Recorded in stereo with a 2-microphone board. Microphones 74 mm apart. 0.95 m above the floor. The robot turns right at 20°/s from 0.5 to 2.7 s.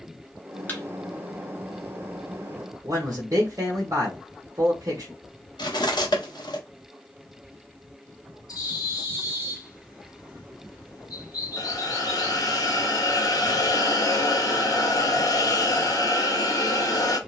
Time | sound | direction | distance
0.7 | a thud | 30° left (ahead or behind) | 0.9 m
2.8 | a man speaking | 45° right (ahead or behind) | 0.9 m
5.6 | cutlery clinking | 85° left | 0.7 m
8.5 | a bird | 60° left (ahead or behind) | 1.4 m
11.6 | a hiss | 55° left (ahead or behind) | 0.8 m